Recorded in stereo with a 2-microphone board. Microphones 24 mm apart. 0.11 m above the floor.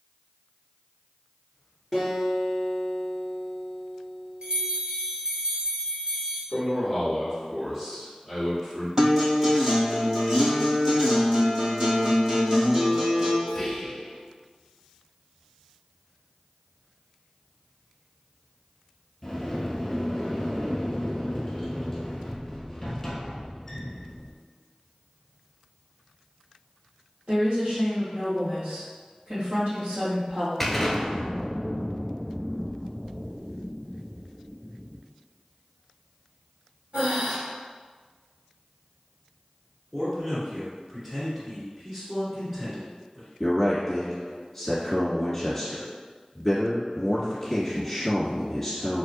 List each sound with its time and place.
1.9 s a guitar: 15° right (ahead or behind), 1.5 m
4.4 s a bell: 50° right (ahead or behind), 0.8 m
6.5 s a man speaking: 10° right (ahead or behind), 1.8 m
9.0 s a guitar: 20° right (ahead or behind), 1.8 m
13.5 s whispering: 5° right (ahead or behind), 1.1 m
19.2 s a sliding door: 15° left (ahead or behind), 1.0 m
27.3 s a woman speaking: 55° right (ahead or behind), 1.9 m
30.6 s an explosion: 5° left (ahead or behind), 0.7 m
36.9 s breathing: 40° right (ahead or behind), 1.4 m
39.9 s a man speaking: 15° right (ahead or behind), 1.8 m
43.4 s a man speaking: 20° left (ahead or behind), 1.6 m